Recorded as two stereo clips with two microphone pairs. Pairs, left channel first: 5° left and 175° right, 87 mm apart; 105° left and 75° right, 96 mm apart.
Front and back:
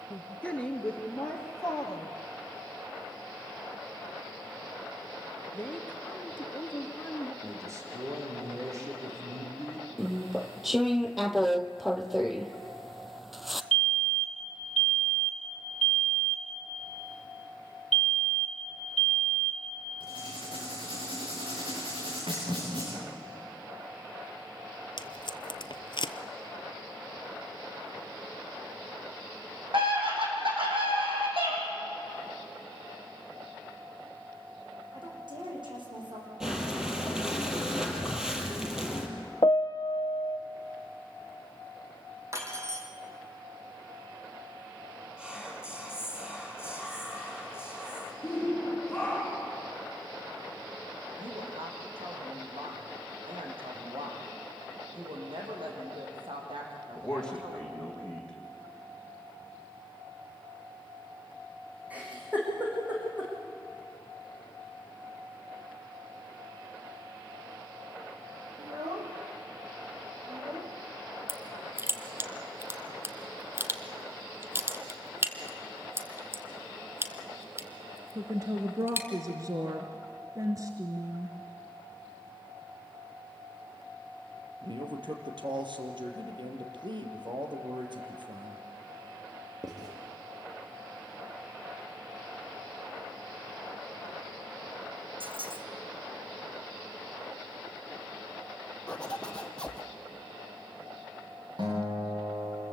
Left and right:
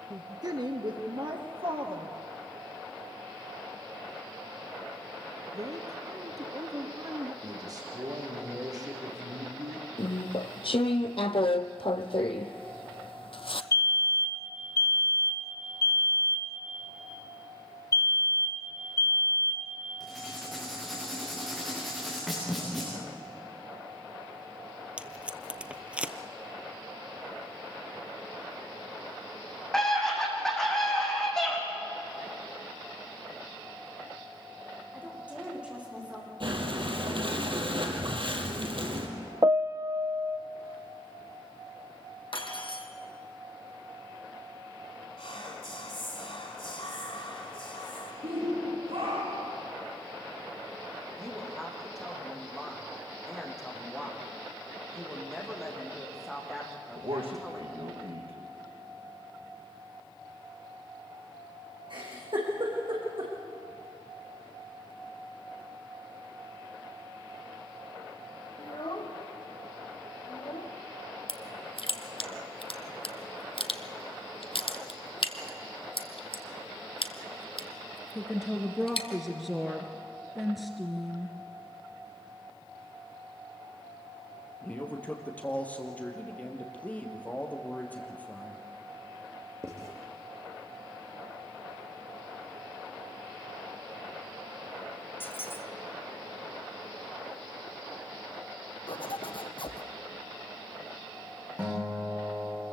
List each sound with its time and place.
0.1 s a woman speaking: 55° right, 1.4 m; by 2.1 s 80° right, 3 m
5.5 s a woman speaking: 55° right, 1.5 m
7.4 s a man speaking: 120° right, 5.5 m
10.0 s chewing: 95° left, 0.9 m
13.7 s a fire alarm: 80° left, 2.5 m
20.0 s writing: 160° right, 9.5 m
25.0 s tape being pulled: straight ahead, 0.9 m
29.7 s a scream: 165° right, 7 m
34.9 s a woman speaking: 150° right, 7.5 m
36.4 s breathing: 90° right, 3 m
39.4 s a piano: 30° right, 0.6 m
42.3 s cutlery clinking: 130° left, 3 m
45.2 s whispering: 105° left, 4.5 m
48.2 s a shout: 75° right, 7.5 m
51.2 s a woman speaking: 165° right, 5 m
57.0 s a man speaking: 75° right, 5.5 m
61.9 s a giggle: 100° right, 7.5 m
68.6 s a child speaking: 140° left, 3.5 m
71.3 s crushing: 120° left, 1.3 m
78.2 s a woman speaking: 160° right, 1.5 m
84.6 s a man speaking: straight behind, 3 m
89.6 s writing: 130° right, 4 m
95.2 s a squeak: 175° left, 1.4 m
98.9 s a zipper: 85° left, 1.4 m
101.6 s a guitar: 145° right, 8 m